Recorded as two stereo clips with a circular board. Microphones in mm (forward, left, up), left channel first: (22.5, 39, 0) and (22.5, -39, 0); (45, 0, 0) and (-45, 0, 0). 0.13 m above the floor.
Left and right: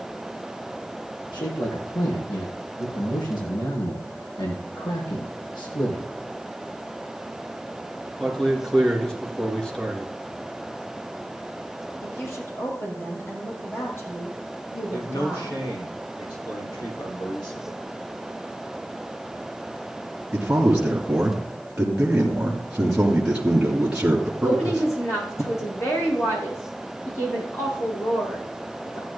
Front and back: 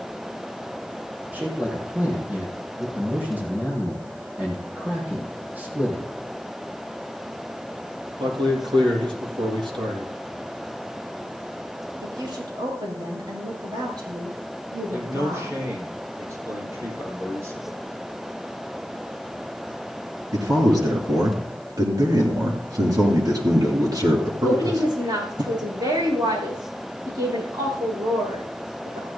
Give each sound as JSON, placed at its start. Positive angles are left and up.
{"t": 1.3, "sound": "a man speaking", "azimuth_deg": 110, "distance_m": 5.0}
{"t": 8.2, "sound": "a man speaking", "azimuth_deg": 170, "distance_m": 3.5}
{"t": 12.0, "sound": "a woman speaking", "azimuth_deg": 150, "distance_m": 5.5}
{"t": 14.9, "sound": "a man speaking", "azimuth_deg": 125, "distance_m": 4.0}
{"t": 20.3, "sound": "a man speaking", "azimuth_deg": -165, "distance_m": 2.5}
{"t": 24.4, "sound": "a woman speaking", "azimuth_deg": 140, "distance_m": 7.0}